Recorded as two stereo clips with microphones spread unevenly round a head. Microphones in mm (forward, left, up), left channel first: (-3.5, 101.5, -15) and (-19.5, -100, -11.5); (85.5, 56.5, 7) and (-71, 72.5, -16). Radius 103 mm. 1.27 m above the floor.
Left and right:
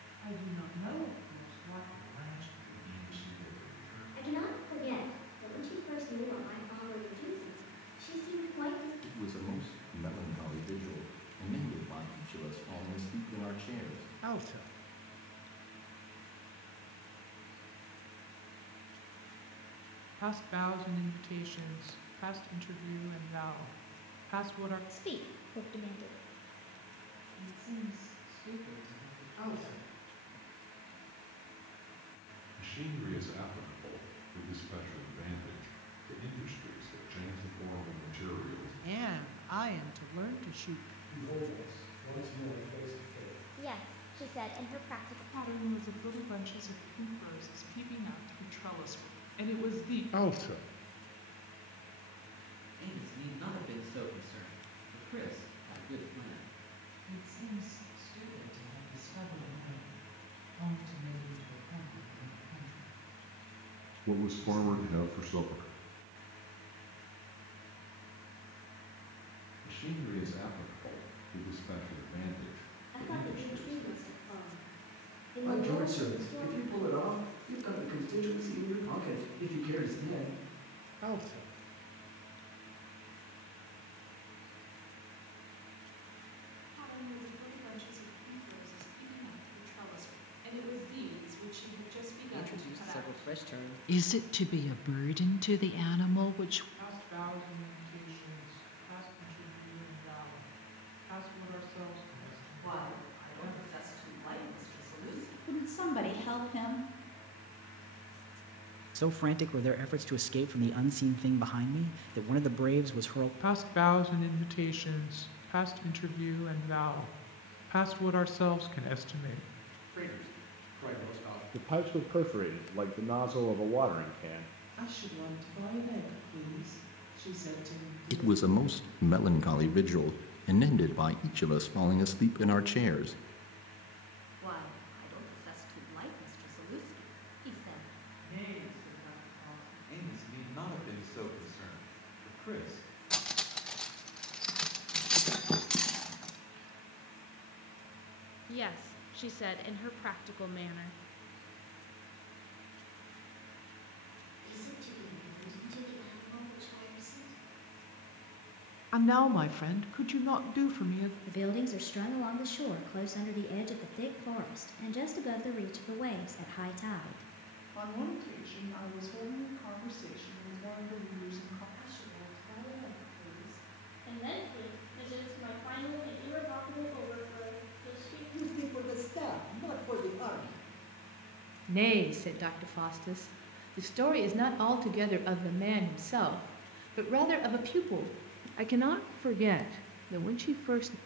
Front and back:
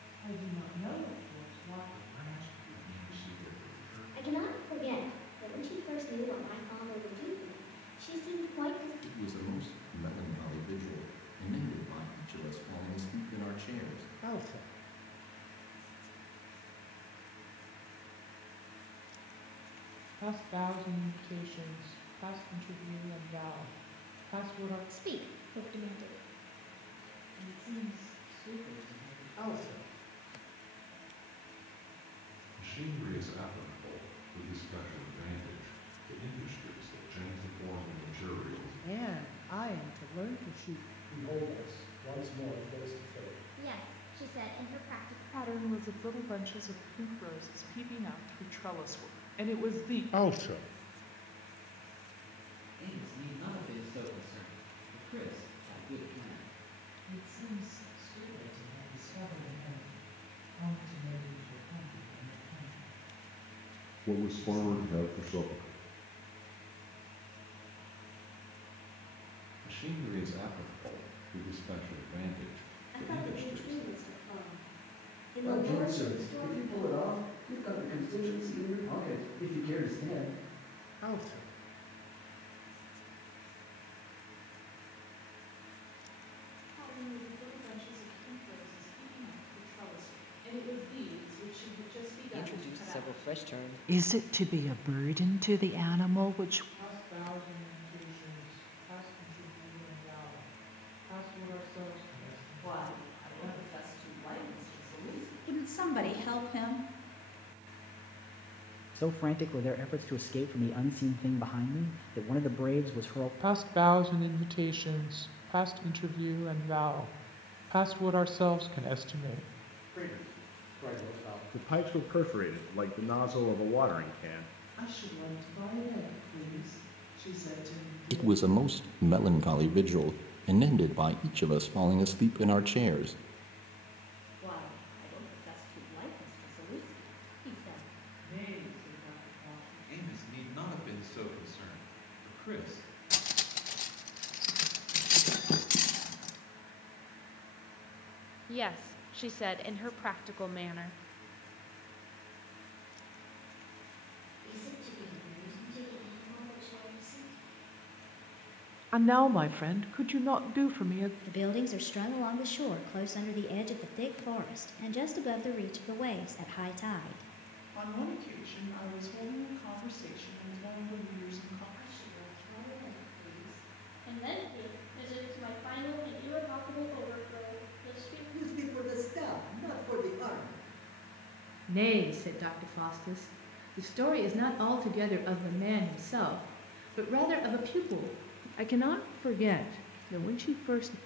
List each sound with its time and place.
0.2 s a woman speaking: 85° right, 7.5 m
1.9 s a man speaking: 145° right, 8 m
4.1 s a woman speaking: 40° left, 5 m
9.0 s a man speaking: straight ahead, 2.5 m
14.2 s a man speaking: 65° right, 0.9 m
20.2 s a woman speaking: 115° right, 1.1 m
24.9 s a woman speaking: 145° left, 1.2 m
27.4 s a woman speaking: 120° right, 2.0 m
29.4 s a man speaking: 60° left, 5 m
32.6 s a man speaking: 145° right, 4 m
38.8 s a woman speaking: 85° right, 0.8 m
41.1 s a man speaking: 55° left, 5.5 m
43.6 s a woman speaking: 170° left, 1.0 m
45.3 s a woman speaking: 70° left, 1.7 m
50.1 s a man speaking: 40° left, 0.8 m
52.8 s a man speaking: 130° right, 1.8 m
57.1 s a woman speaking: 130° right, 7.5 m
64.1 s a man speaking: 80° right, 1.0 m
69.6 s a man speaking: 125° left, 1.7 m
72.9 s a woman speaking: 20° left, 6.5 m
75.4 s a man speaking: 85° right, 6.5 m
81.0 s a man speaking: 40° right, 1.5 m
86.8 s a woman speaking: 90° right, 3 m
92.3 s a man speaking: 40° left, 1.0 m
93.9 s a woman speaking: 105° left, 0.6 m
96.8 s a woman speaking: 115° right, 4 m
102.6 s a woman speaking: 85° right, 8.5 m
105.5 s a woman speaking: 25° left, 2 m
109.0 s a man speaking: 90° right, 0.5 m
113.4 s a woman speaking: 115° left, 0.9 m
120.0 s a man speaking: 85° right, 3 m
121.5 s a man speaking: 30° right, 0.5 m
124.8 s a woman speaking: 45° right, 3 m
128.1 s a man speaking: 120° left, 0.6 m
134.4 s a woman speaking: 65° right, 1.8 m
138.2 s a woman speaking: 120° right, 2 m
139.9 s a man speaking: 10° left, 2.5 m
143.1 s cutlery clinking: straight ahead, 0.6 m
148.5 s a woman speaking: 85° left, 0.6 m
154.4 s a woman speaking: 90° right, 6.5 m
158.9 s a woman speaking: 95° left, 0.7 m
161.3 s a woman speaking: 35° left, 1.0 m
167.8 s a woman speaking: 15° left, 3 m
171.8 s a woman speaking: 150° right, 6 m
174.1 s a woman speaking: 30° left, 2.5 m
178.3 s a man speaking: 150° left, 3 m
181.7 s a woman speaking: 140° right, 1.1 m
188.6 s a woman speaking: 50° right, 0.5 m